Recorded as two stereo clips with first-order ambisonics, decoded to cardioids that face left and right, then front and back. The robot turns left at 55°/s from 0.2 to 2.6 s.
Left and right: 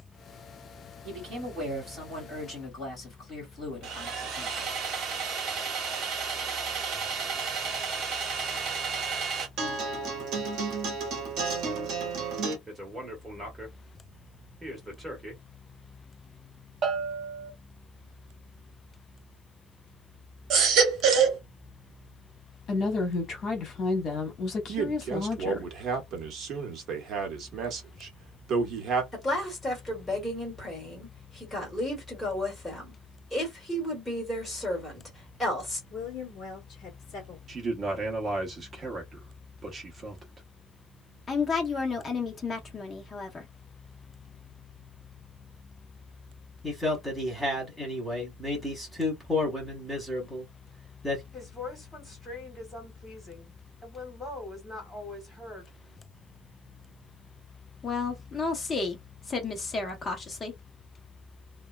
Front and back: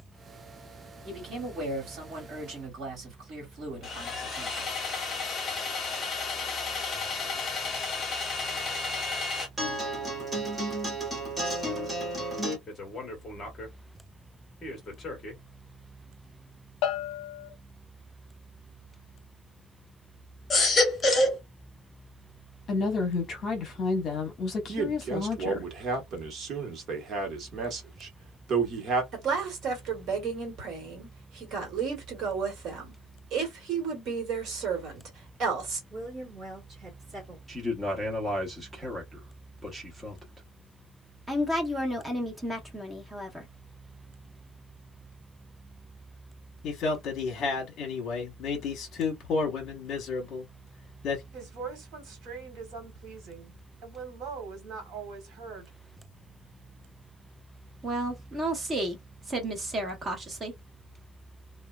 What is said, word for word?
He became aware of someone urging a glass of clear fluid upon his attention. It's a wonderful knocker. Here's the turkey. Another who tried to find them was a curious lodger. He had guessed what would happen as soon as they had his message, though he had... At last, after begging and praying, he got leave to go with them, if he would be their servant, else... William Welch had settled. She did not analyze his character, but she felt it. I'm glad you are no enemy to matrimony, however. He felt that he had, anyway, made these two poor women miserable. That his voice when strained is unpleasing, and when low is not always heard. Well, I'll see, said Miss Sarah cautiously.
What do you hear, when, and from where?
1.1 s a man speaking: 120° right, 1.6 m; by 4.7 s 155° left, 1.6 m
3.8 s sawing: 60° right, 0.8 m
9.6 s a guitar: 100° right, 1.0 m
12.7 s a man speaking: 35° right, 1.1 m
16.8 s a bell: 30° right, 0.9 m
20.5 s a baby crying: 65° right, 0.9 m
22.7 s a woman speaking: 45° left, 0.9 m
24.7 s a man speaking: 130° right, 1.0 m
29.1 s a woman speaking: 175° left, 1.6 m
35.9 s a woman speaking: 125° left, 1.1 m
37.5 s a man speaking: 100° right, 0.7 m
41.3 s a woman speaking: 110° left, 0.6 m
46.6 s a man speaking: 10° left, 0.9 m
51.3 s a woman speaking: 170° left, 1.7 m
57.8 s a woman speaking: 140° left, 0.7 m